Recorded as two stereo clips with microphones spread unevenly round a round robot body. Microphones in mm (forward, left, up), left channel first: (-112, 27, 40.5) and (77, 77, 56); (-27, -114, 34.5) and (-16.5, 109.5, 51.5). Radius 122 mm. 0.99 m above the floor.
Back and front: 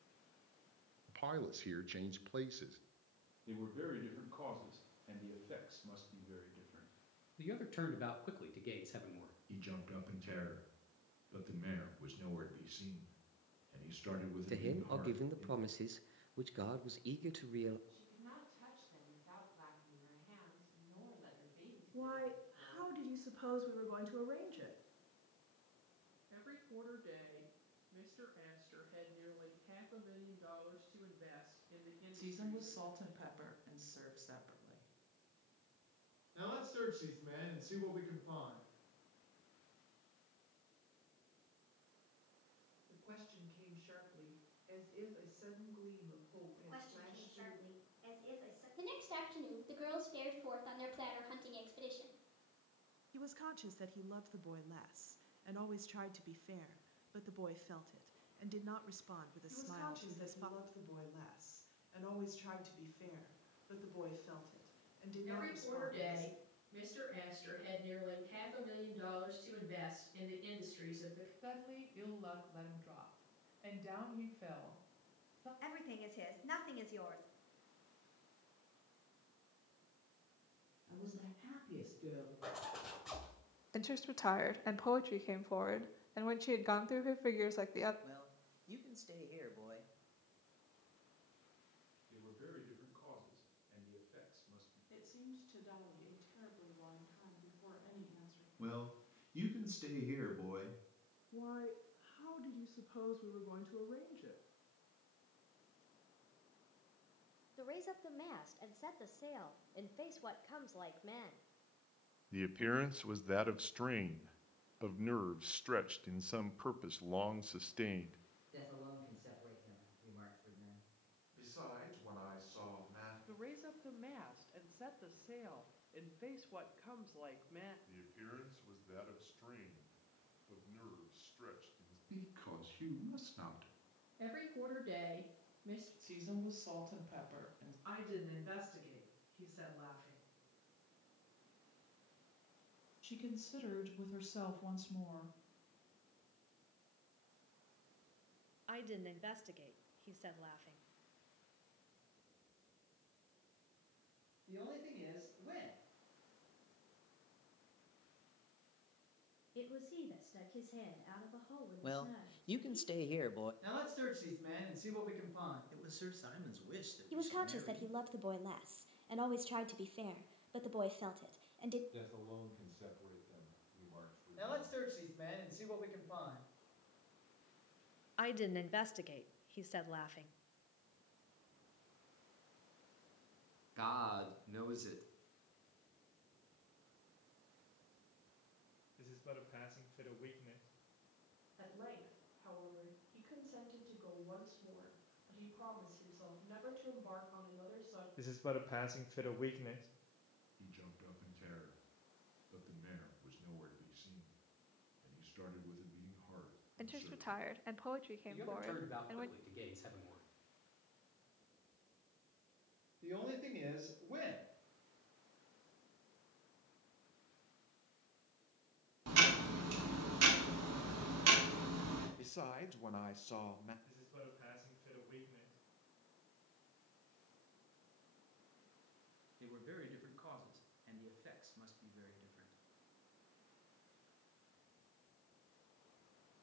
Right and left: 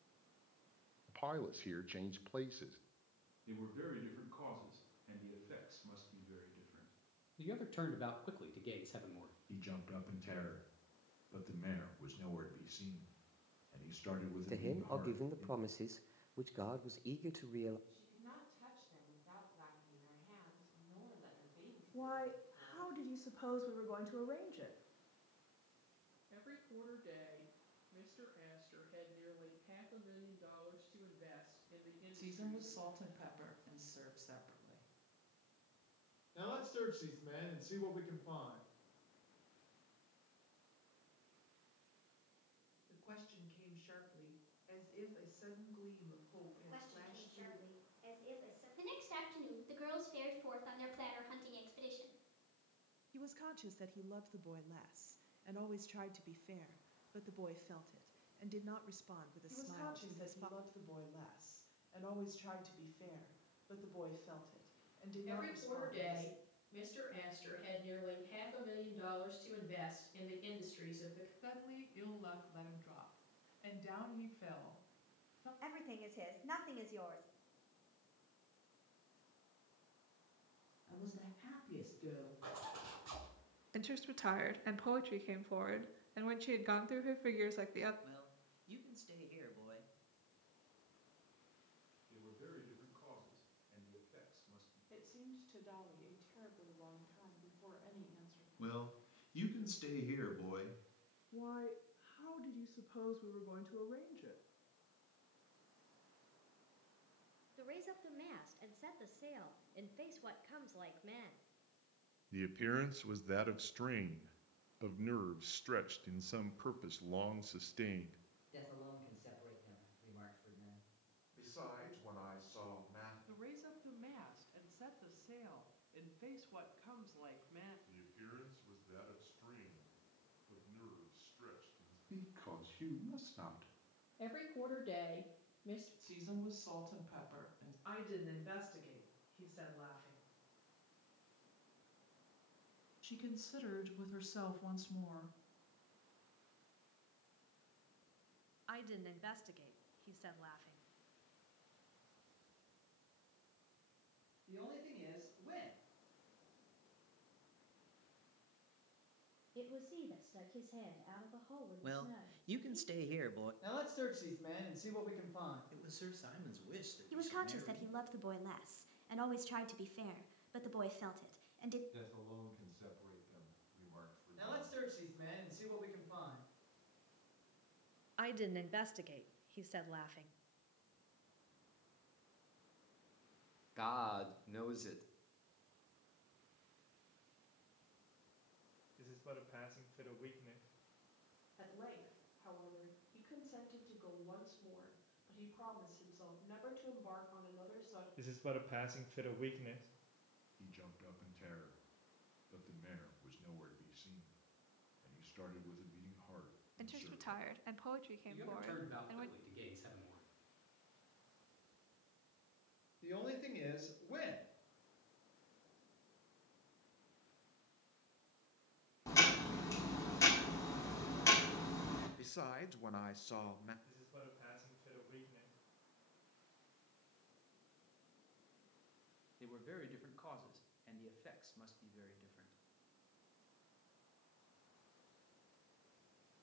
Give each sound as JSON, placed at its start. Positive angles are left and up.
{"t": 1.1, "sound": "a man speaking", "azimuth_deg": 0, "distance_m": 0.6}
{"t": 3.5, "sound": "a man speaking", "azimuth_deg": 80, "distance_m": 2.0}
{"t": 7.4, "sound": "a man speaking", "azimuth_deg": -150, "distance_m": 1.0}
{"t": 9.5, "sound": "a man speaking", "azimuth_deg": -15, "distance_m": 1.8}
{"t": 14.5, "sound": "a man speaking", "azimuth_deg": 10, "distance_m": 0.6}
{"t": 17.9, "sound": "a woman speaking", "azimuth_deg": 25, "distance_m": 4.5}
{"t": 21.9, "sound": "a woman speaking", "azimuth_deg": -15, "distance_m": 1.6}
{"t": 26.3, "sound": "a woman speaking", "azimuth_deg": 35, "distance_m": 1.3}
{"t": 32.1, "sound": "a woman speaking", "azimuth_deg": 35, "distance_m": 1.8}
{"t": 36.4, "sound": "a man speaking", "azimuth_deg": -25, "distance_m": 3.0}
{"t": 42.9, "sound": "a woman speaking", "azimuth_deg": -35, "distance_m": 3.0}
{"t": 46.6, "sound": "a woman speaking", "azimuth_deg": 25, "distance_m": 5.5}
{"t": 48.8, "sound": "a woman speaking", "azimuth_deg": 85, "distance_m": 3.5}
{"t": 53.1, "sound": "a woman speaking", "azimuth_deg": 35, "distance_m": 0.6}
{"t": 59.5, "sound": "a woman speaking", "azimuth_deg": -165, "distance_m": 1.9}
{"t": 65.2, "sound": "a woman speaking", "azimuth_deg": -30, "distance_m": 4.5}
{"t": 71.4, "sound": "a woman speaking", "azimuth_deg": -60, "distance_m": 1.8}
{"t": 75.6, "sound": "a woman speaking", "azimuth_deg": 170, "distance_m": 1.8}
{"t": 80.9, "sound": "a man speaking", "azimuth_deg": -40, "distance_m": 3.5}
{"t": 82.4, "sound": "a zipper", "azimuth_deg": 100, "distance_m": 2.5}
{"t": 83.7, "sound": "a woman speaking", "azimuth_deg": 125, "distance_m": 0.9}
{"t": 88.0, "sound": "a man speaking", "azimuth_deg": 90, "distance_m": 1.5}
{"t": 92.1, "sound": "a man speaking", "azimuth_deg": 15, "distance_m": 5.0}
{"t": 94.9, "sound": "a woman speaking", "azimuth_deg": 180, "distance_m": 2.5}
{"t": 98.6, "sound": "a man speaking", "azimuth_deg": -65, "distance_m": 1.8}
{"t": 101.3, "sound": "a woman speaking", "azimuth_deg": -135, "distance_m": 0.9}
{"t": 107.6, "sound": "a woman speaking", "azimuth_deg": 130, "distance_m": 1.1}
{"t": 112.3, "sound": "a man speaking", "azimuth_deg": 105, "distance_m": 0.6}
{"t": 118.5, "sound": "a man speaking", "azimuth_deg": -30, "distance_m": 3.0}
{"t": 121.3, "sound": "a man speaking", "azimuth_deg": -10, "distance_m": 3.0}
{"t": 123.3, "sound": "a woman speaking", "azimuth_deg": 100, "distance_m": 1.3}
{"t": 127.9, "sound": "a man speaking", "azimuth_deg": 105, "distance_m": 3.0}
{"t": 132.1, "sound": "a man speaking", "azimuth_deg": 5, "distance_m": 1.7}
{"t": 134.2, "sound": "a woman speaking", "azimuth_deg": -30, "distance_m": 1.1}
{"t": 136.0, "sound": "a woman speaking", "azimuth_deg": 65, "distance_m": 3.0}
{"t": 137.8, "sound": "a woman speaking", "azimuth_deg": 0, "distance_m": 4.5}
{"t": 143.0, "sound": "a woman speaking", "azimuth_deg": -110, "distance_m": 1.4}
{"t": 148.7, "sound": "a woman speaking", "azimuth_deg": 70, "distance_m": 0.7}
{"t": 154.5, "sound": "a woman speaking", "azimuth_deg": 50, "distance_m": 2.5}
{"t": 159.6, "sound": "a woman speaking", "azimuth_deg": 160, "distance_m": 1.3}
{"t": 161.8, "sound": "a man speaking", "azimuth_deg": 130, "distance_m": 0.6}
{"t": 163.6, "sound": "a man speaking", "azimuth_deg": -20, "distance_m": 2.0}
{"t": 165.7, "sound": "a man speaking", "azimuth_deg": 35, "distance_m": 1.5}
{"t": 167.1, "sound": "a woman speaking", "azimuth_deg": 80, "distance_m": 1.0}
{"t": 171.9, "sound": "a man speaking", "azimuth_deg": 80, "distance_m": 3.0}
{"t": 174.4, "sound": "a man speaking", "azimuth_deg": 115, "distance_m": 4.0}
{"t": 178.2, "sound": "a woman speaking", "azimuth_deg": 145, "distance_m": 0.6}
{"t": 183.8, "sound": "a man speaking", "azimuth_deg": -5, "distance_m": 1.1}
{"t": 189.0, "sound": "a man speaking", "azimuth_deg": 175, "distance_m": 1.3}
{"t": 191.6, "sound": "a woman speaking", "azimuth_deg": -10, "distance_m": 3.0}
{"t": 198.2, "sound": "a man speaking", "azimuth_deg": 135, "distance_m": 0.9}
{"t": 200.6, "sound": "a man speaking", "azimuth_deg": -5, "distance_m": 1.6}
{"t": 206.8, "sound": "a woman speaking", "azimuth_deg": 100, "distance_m": 0.6}
{"t": 208.3, "sound": "a man speaking", "azimuth_deg": 120, "distance_m": 3.5}
{"t": 213.0, "sound": "a woman speaking", "azimuth_deg": -45, "distance_m": 2.0}
{"t": 219.1, "sound": "ticking", "azimuth_deg": -15, "distance_m": 1.1}
{"t": 222.2, "sound": "a man speaking", "azimuth_deg": -120, "distance_m": 0.7}
{"t": 223.8, "sound": "a man speaking", "azimuth_deg": 15, "distance_m": 4.5}
{"t": 229.4, "sound": "a man speaking", "azimuth_deg": -5, "distance_m": 1.6}